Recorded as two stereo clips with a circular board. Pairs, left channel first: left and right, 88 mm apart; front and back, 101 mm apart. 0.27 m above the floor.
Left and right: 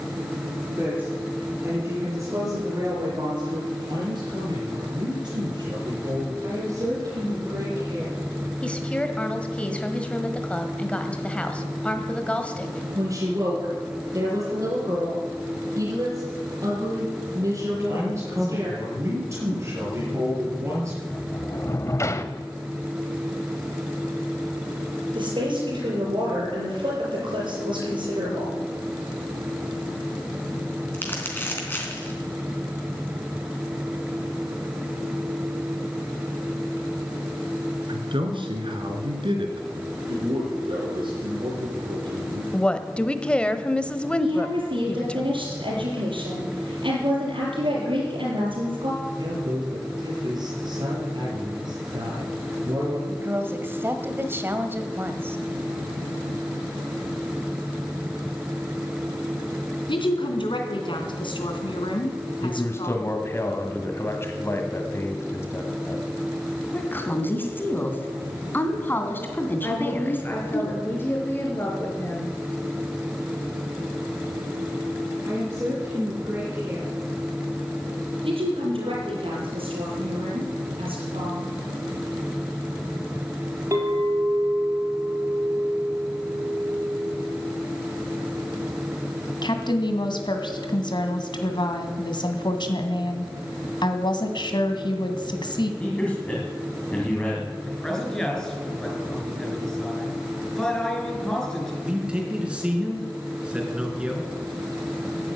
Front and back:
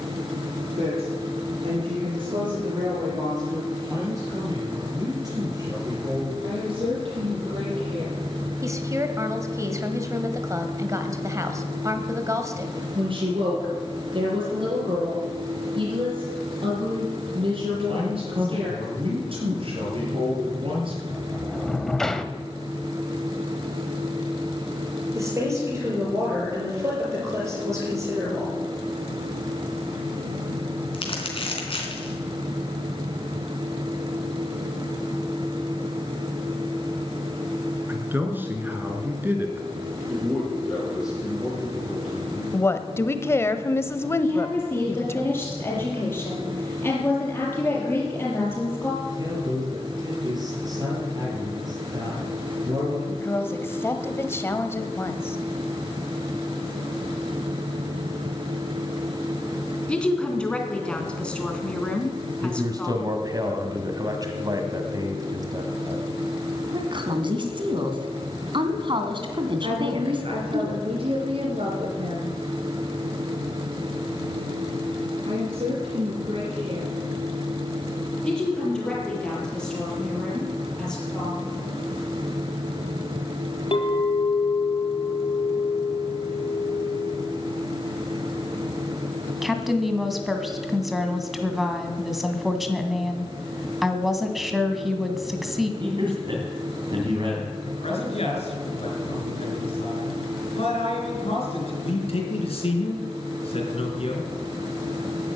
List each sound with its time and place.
0.8 s a woman speaking: 165° right, 7 m; by 3.6 s 130° right, 6 m
3.7 s a man speaking: 130° right, 5.5 m
6.4 s a woman speaking: 145° right, 8.5 m
8.6 s a woman speaking: 155° left, 1.7 m
12.9 s a woman speaking: 145° right, 8 m
17.7 s a man speaking: 150° right, 6 m
21.1 s a sliding door: 85° left, 0.8 m
25.1 s a woman speaking: 120° right, 7.5 m
30.9 s crumpling: 25° left, 3.5 m
37.9 s a man speaking: 110° right, 3 m
40.1 s a man speaking: 95° right, 6.5 m
42.5 s a woman speaking: 25° left, 1.0 m
44.2 s a woman speaking: 70° right, 6 m
49.0 s a man speaking: 130° right, 6.5 m
53.1 s a woman speaking: 50° right, 1.5 m
59.9 s a woman speaking: 80° left, 3 m
62.4 s a man speaking: 140° left, 1.6 m
66.7 s a woman speaking: 155° left, 2.5 m
69.6 s a woman speaking: 155° left, 4.5 m
75.2 s a woman speaking: 155° right, 4 m
78.2 s a woman speaking: 85° right, 6.5 m
83.7 s a clink: 40° right, 4.5 m
89.4 s a woman speaking: 90° left, 1.9 m
95.8 s a man speaking: 160° left, 2.5 m
97.7 s a man speaking: 5° left, 5 m
101.8 s a man speaking: 15° right, 3.5 m